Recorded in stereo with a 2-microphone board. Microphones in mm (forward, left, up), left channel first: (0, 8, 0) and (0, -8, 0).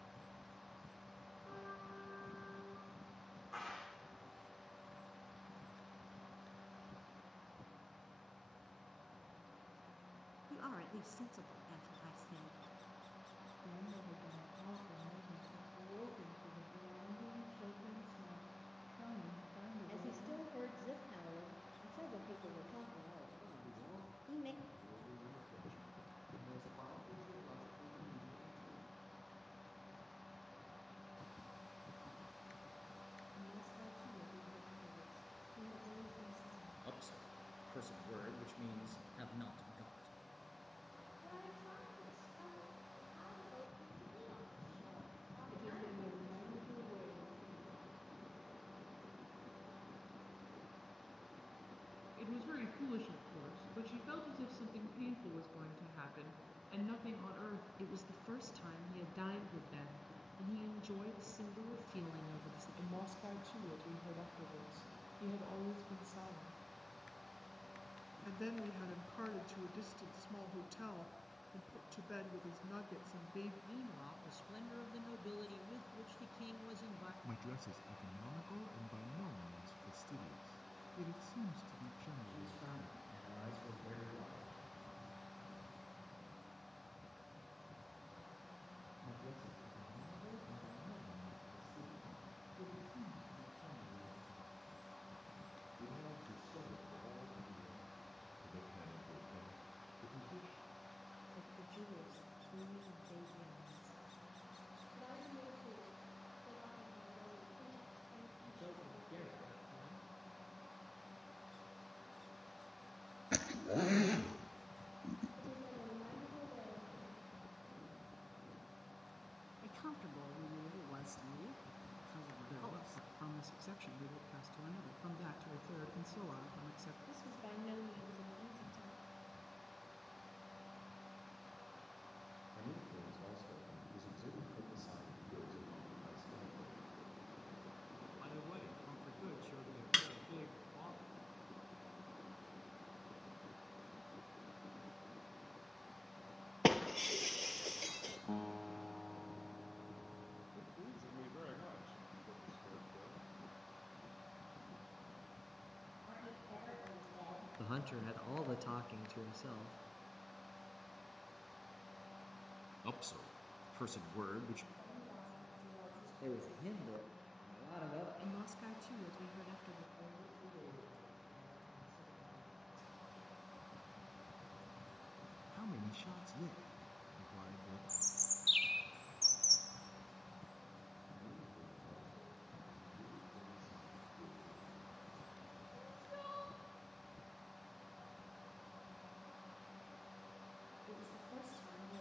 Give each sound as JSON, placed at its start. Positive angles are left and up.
{"t": 1.4, "sound": "a trumpet", "side_deg": 5, "distance_m": 6.5}
{"t": 3.5, "sound": "a clap", "side_deg": -15, "distance_m": 7.5}
{"t": 10.5, "sound": "a woman speaking", "side_deg": 10, "distance_m": 1.7}
{"t": 13.6, "sound": "a woman speaking", "side_deg": -5, "distance_m": 3.0}
{"t": 19.9, "sound": "a woman speaking", "side_deg": 65, "distance_m": 3.5}
{"t": 23.5, "sound": "a man speaking", "side_deg": 15, "distance_m": 4.5}
{"t": 26.3, "sound": "a man speaking", "side_deg": -20, "distance_m": 7.5}
{"t": 33.3, "sound": "a woman speaking", "side_deg": -5, "distance_m": 3.0}
{"t": 36.8, "sound": "a man speaking", "side_deg": -30, "distance_m": 2.5}
{"t": 41.2, "sound": "a woman speaking", "side_deg": 0, "distance_m": 7.5}
{"t": 45.5, "sound": "a woman speaking", "side_deg": -20, "distance_m": 4.5}
{"t": 52.2, "sound": "a woman speaking", "side_deg": 0, "distance_m": 1.7}
{"t": 57.8, "sound": "a woman speaking", "side_deg": -30, "distance_m": 1.8}
{"t": 62.8, "sound": "a woman speaking", "side_deg": 35, "distance_m": 3.5}
{"t": 68.2, "sound": "a woman speaking", "side_deg": -10, "distance_m": 1.5}
{"t": 73.6, "sound": "a man speaking", "side_deg": -10, "distance_m": 1.2}
{"t": 77.2, "sound": "a man speaking", "side_deg": 5, "distance_m": 1.0}
{"t": 82.3, "sound": "a man speaking", "side_deg": 45, "distance_m": 5.5}
{"t": 89.0, "sound": "a man speaking", "side_deg": 65, "distance_m": 4.0}
{"t": 95.8, "sound": "a man speaking", "side_deg": -20, "distance_m": 4.5}
{"t": 101.3, "sound": "a woman speaking", "side_deg": -50, "distance_m": 2.5}
{"t": 105.0, "sound": "a woman speaking", "side_deg": -65, "distance_m": 6.5}
{"t": 108.5, "sound": "a man speaking", "side_deg": -30, "distance_m": 2.5}
{"t": 113.3, "sound": "a zipper", "side_deg": -65, "distance_m": 1.2}
{"t": 115.4, "sound": "a woman speaking", "side_deg": 10, "distance_m": 9.0}
{"t": 119.6, "sound": "a man speaking", "side_deg": 20, "distance_m": 1.1}
{"t": 122.5, "sound": "a man speaking", "side_deg": -10, "distance_m": 1.5}
{"t": 127.1, "sound": "a woman speaking", "side_deg": 55, "distance_m": 3.5}
{"t": 132.6, "sound": "a man speaking", "side_deg": 5, "distance_m": 7.5}
{"t": 138.2, "sound": "a man speaking", "side_deg": 10, "distance_m": 1.7}
{"t": 139.9, "sound": "a snare drum", "side_deg": 15, "distance_m": 0.5}
{"t": 146.6, "sound": "breaking glass", "side_deg": -35, "distance_m": 1.1}
{"t": 148.3, "sound": "a guitar", "side_deg": 20, "distance_m": 1.9}
{"t": 150.6, "sound": "a man speaking", "side_deg": -10, "distance_m": 3.0}
{"t": 156.0, "sound": "a woman speaking", "side_deg": 70, "distance_m": 5.0}
{"t": 157.6, "sound": "a man speaking", "side_deg": 0, "distance_m": 1.4}
{"t": 162.8, "sound": "a man speaking", "side_deg": -5, "distance_m": 1.0}
{"t": 164.8, "sound": "a woman speaking", "side_deg": -25, "distance_m": 7.0}
{"t": 166.2, "sound": "a man speaking", "side_deg": -15, "distance_m": 2.5}
{"t": 168.2, "sound": "a woman speaking", "side_deg": 5, "distance_m": 2.0}
{"t": 170.0, "sound": "a man speaking", "side_deg": -50, "distance_m": 7.0}
{"t": 175.5, "sound": "a man speaking", "side_deg": -5, "distance_m": 1.0}
{"t": 177.9, "sound": "a bird", "side_deg": -45, "distance_m": 1.2}
{"t": 181.1, "sound": "a man speaking", "side_deg": 80, "distance_m": 8.5}
{"t": 185.7, "sound": "crying", "side_deg": -55, "distance_m": 3.5}
{"t": 190.9, "sound": "a woman speaking", "side_deg": -5, "distance_m": 5.0}